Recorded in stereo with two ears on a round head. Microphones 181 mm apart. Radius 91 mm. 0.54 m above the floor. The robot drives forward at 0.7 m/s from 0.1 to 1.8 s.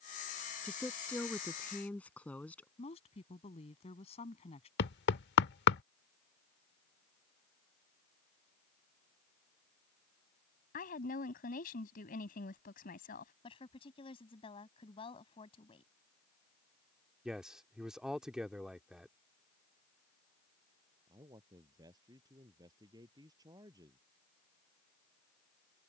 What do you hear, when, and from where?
0.6 s a woman speaking: 5° left (ahead or behind)
2.8 s a woman speaking: 30° left (ahead or behind)
4.8 s knocking: 60° left (ahead or behind)
10.7 s a woman speaking: 45° left (ahead or behind)
13.4 s a woman speaking: 25° left (ahead or behind)
17.2 s a man speaking: 5° right (ahead or behind)
21.1 s a man speaking: 20° right (ahead or behind)